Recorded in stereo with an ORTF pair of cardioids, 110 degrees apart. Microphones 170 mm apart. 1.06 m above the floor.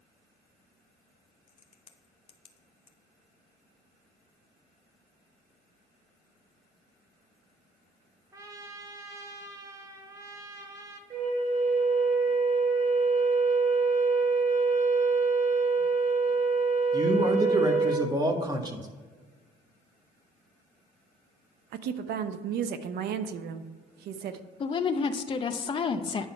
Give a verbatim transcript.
You are the directors of all conscience. I keep a band of music in my anteroom, he said. The women had stood as silent,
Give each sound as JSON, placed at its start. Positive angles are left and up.
{"t": 1.5, "sound": "a crack", "azimuth_deg": 35, "distance_m": 0.9}
{"t": 8.3, "sound": "a trumpet", "azimuth_deg": -20, "distance_m": 1.0}
{"t": 11.1, "sound": "a flute", "azimuth_deg": -45, "distance_m": 3.0}
{"t": 16.9, "sound": "a man speaking", "azimuth_deg": -20, "distance_m": 1.1}
{"t": 21.7, "sound": "a woman speaking", "azimuth_deg": -65, "distance_m": 0.7}
{"t": 24.6, "sound": "a woman speaking", "azimuth_deg": 30, "distance_m": 0.6}